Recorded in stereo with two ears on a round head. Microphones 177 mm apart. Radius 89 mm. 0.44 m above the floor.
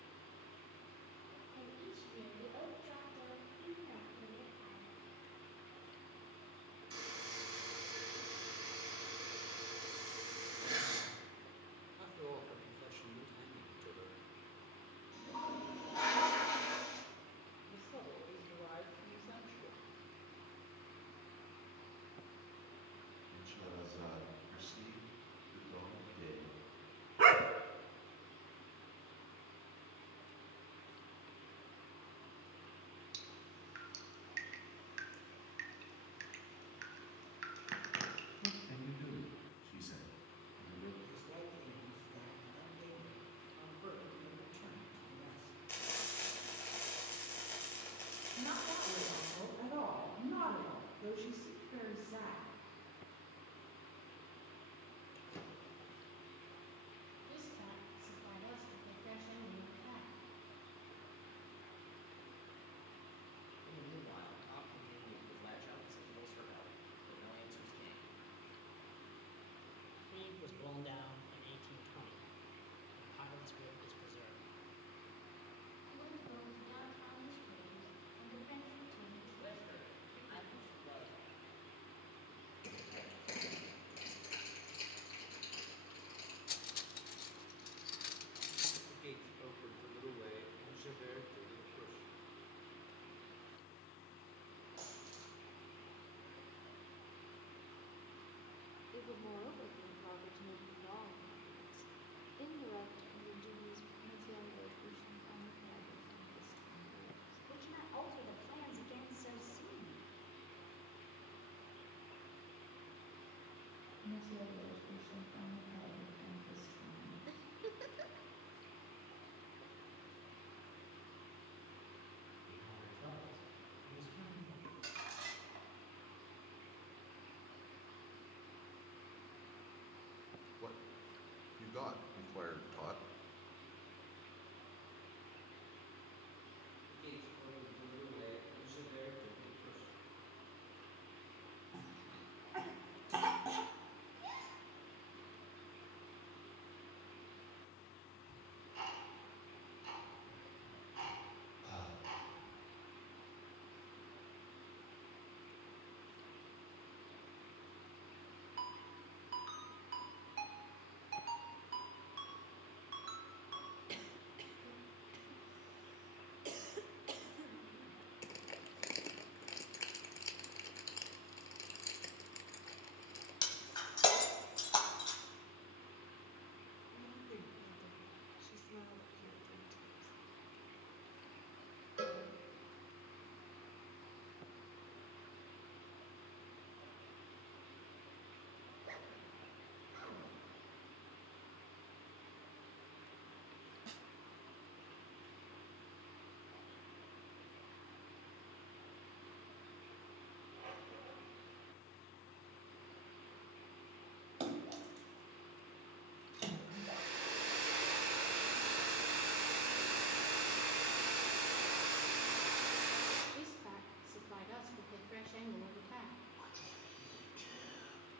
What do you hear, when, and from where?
1.6 s a woman speaking: 45° right (ahead or behind), 2.0 m
6.9 s a buzzer: 30° right (ahead or behind), 6 m
12.0 s a man speaking: 30° right (ahead or behind), 1.6 m
15.1 s a toilet flushing: 20° left (ahead or behind), 5 m
17.7 s a woman speaking: 30° left (ahead or behind), 1.0 m
23.3 s a man speaking: 70° right (ahead or behind), 3 m
27.2 s a dog barking: 55° right (ahead or behind), 0.8 m
33.1 s dripping: 55° right (ahead or behind), 1.3 m
38.4 s a man speaking: 70° left (ahead or behind), 3.5 m
41.0 s a man speaking: 35° right (ahead or behind), 4.5 m
45.7 s frying: 10° left (ahead or behind), 2.5 m
48.4 s a woman speaking: 40° right (ahead or behind), 5 m
55.1 s a drawer: 15° left (ahead or behind), 1.9 m
57.3 s a woman speaking: 65° right (ahead or behind), 1.7 m
63.6 s a man speaking: 55° left (ahead or behind), 2 m
70.1 s a man speaking: 30° left (ahead or behind), 1.2 m
75.9 s a woman speaking: 60° left (ahead or behind), 4 m
79.4 s a man speaking: 45° left (ahead or behind), 5 m
82.6 s crushing: 45° left (ahead or behind), 4 m
86.5 s cutlery clinking: 50° left (ahead or behind), 0.6 m
88.9 s a man speaking: 10° right (ahead or behind), 1.3 m
94.8 s a dropped coin: 45° right (ahead or behind), 5 m
98.9 s a woman speaking: 25° left (ahead or behind), 0.9 m
104.0 s a woman speaking: 30° left (ahead or behind), 1.5 m
107.5 s a woman speaking: 50° left (ahead or behind), 1.5 m
114.0 s a woman speaking: 35° right (ahead or behind), 5.5 m
117.3 s a giggle: 60° right (ahead or behind), 0.8 m
122.5 s a man speaking: 60° right (ahead or behind), 6 m
124.6 s crumpling: 70° right (ahead or behind), 2 m
130.6 s a man speaking: centre (ahead or behind), 1.2 m
136.9 s a man speaking: 35° right (ahead or behind), 5 m
141.7 s a cough: 15° right (ahead or behind), 0.7 m
144.2 s a gasp: 25° right (ahead or behind), 1.5 m
148.3 s ticking: 85° right, 5 m
151.6 s breathing: 20° left (ahead or behind), 2 m
158.6 s a ringtone: 75° right (ahead or behind), 2 m
163.9 s a cough: 40° right (ahead or behind), 1.0 m
168.2 s crushing: 15° left (ahead or behind), 0.5 m
173.4 s breaking glass: 25° left (ahead or behind), 1.6 m
176.9 s a woman speaking: 50° left (ahead or behind), 1.3 m
182.0 s a cowbell: 35° right (ahead or behind), 2.5 m
188.7 s a zipper: 65° right (ahead or behind), 1.2 m
193.9 s a snare drum: 70° right (ahead or behind), 0.5 m
200.5 s a squeak: 40° right (ahead or behind), 1.1 m
204.4 s a splash: 35° right (ahead or behind), 0.9 m
206.7 s a hair dryer: 55° right (ahead or behind), 3 m
213.3 s a woman speaking: 5° right (ahead or behind), 1.0 m
216.4 s whispering: 10° left (ahead or behind), 1.1 m